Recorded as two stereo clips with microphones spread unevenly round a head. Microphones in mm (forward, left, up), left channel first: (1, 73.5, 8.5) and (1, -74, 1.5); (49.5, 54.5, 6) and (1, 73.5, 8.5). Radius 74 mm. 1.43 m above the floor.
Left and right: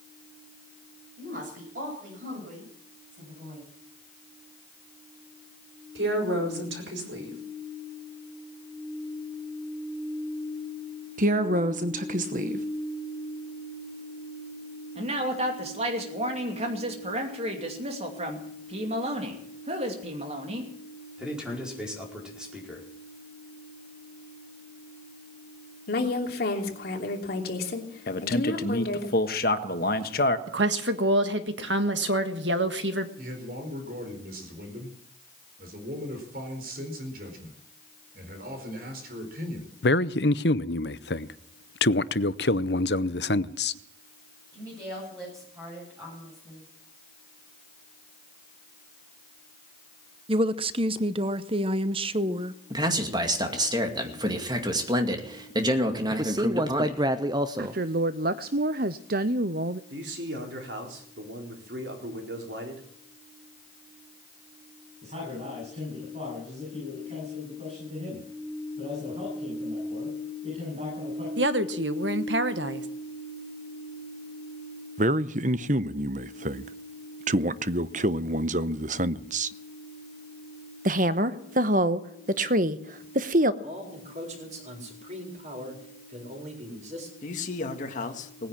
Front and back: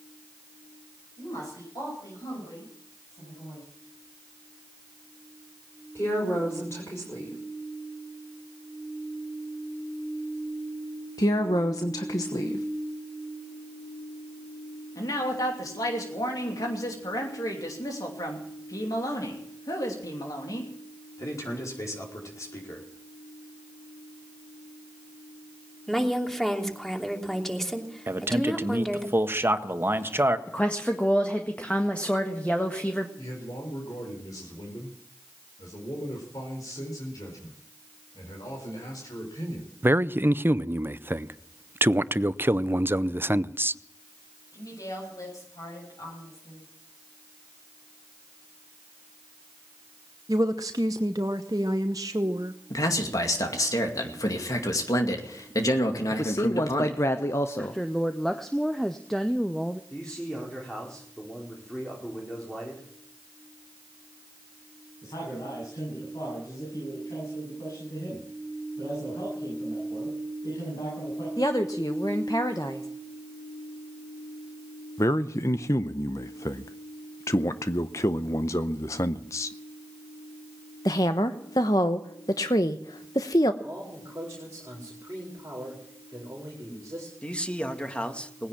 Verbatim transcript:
You must be awfully hungry, said the boy. Pierre rose and took his leave. Pierre rose and took his leave. And now, without the slightest warning, comes this peremptory dismissal from P. Maloney. Who is P. Maloney? Then he turned his face upward to the speaker. My young friends, quietly replied Jason, have attempted to meet the full shock of a lion's chart. The quest for gold had become a sort of yellow fever. He had long regarded Missus Wyndham as a woman of fine sense and judgment, and had often asked her opinion. Very inhuman, you may think, to want to go killing one's own descendants. Jimmy Dale's lips parted ominously. You will excuse me, Dorothy, I am sure. The passers-by stopped to stare at them, for the effect was splendid. The general could not have improved upon it. Once by Bradley also. After Lord Luxmore has done you all... Do you see yonder house, the one with three upper windows lighted? His haggard eyes turned to the Farge as if he would have transferred the question to him. But as no help came from that quarter, he turned back on the question. The other two were in paradise. Very inhuman, you may think, to want to go killing one's own descendants. The hammer, the hoe, the tree, the field. All encroachments on supreme power can only be resisted. Do you see yonder house, the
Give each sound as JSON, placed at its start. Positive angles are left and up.
{"t": 1.2, "sound": "a woman speaking", "azimuth_deg": -55, "distance_m": 6.0}
{"t": 6.0, "sound": "a woman speaking", "azimuth_deg": -90, "distance_m": 5.5}
{"t": 11.2, "sound": "a woman speaking", "azimuth_deg": -50, "distance_m": 1.1}
{"t": 14.9, "sound": "a man speaking", "azimuth_deg": -40, "distance_m": 2.5}
{"t": 21.2, "sound": "a man speaking", "azimuth_deg": -5, "distance_m": 5.0}
{"t": 25.9, "sound": "a woman speaking", "azimuth_deg": 65, "distance_m": 3.0}
{"t": 28.1, "sound": "a man speaking", "azimuth_deg": 115, "distance_m": 1.3}
{"t": 30.5, "sound": "a woman speaking", "azimuth_deg": -100, "distance_m": 1.5}
{"t": 33.2, "sound": "a man speaking", "azimuth_deg": -60, "distance_m": 4.5}
{"t": 39.8, "sound": "a man speaking", "azimuth_deg": 110, "distance_m": 0.6}
{"t": 44.5, "sound": "a woman speaking", "azimuth_deg": -20, "distance_m": 8.0}
{"t": 50.3, "sound": "a woman speaking", "azimuth_deg": -145, "distance_m": 0.8}
{"t": 52.7, "sound": "a man speaking", "azimuth_deg": -25, "distance_m": 2.0}
{"t": 56.1, "sound": "a man speaking", "azimuth_deg": -30, "distance_m": 0.6}
{"t": 57.6, "sound": "a woman speaking", "azimuth_deg": -105, "distance_m": 0.5}
{"t": 59.9, "sound": "a man speaking", "azimuth_deg": -105, "distance_m": 4.0}
{"t": 65.0, "sound": "a man speaking", "azimuth_deg": -40, "distance_m": 9.5}
{"t": 71.4, "sound": "a woman speaking", "azimuth_deg": -80, "distance_m": 0.9}
{"t": 75.0, "sound": "a man speaking", "azimuth_deg": -55, "distance_m": 0.5}
{"t": 80.8, "sound": "a woman speaking", "azimuth_deg": -50, "distance_m": 0.9}
{"t": 83.6, "sound": "a man speaking", "azimuth_deg": -135, "distance_m": 4.0}
{"t": 87.2, "sound": "a man speaking", "azimuth_deg": 50, "distance_m": 2.0}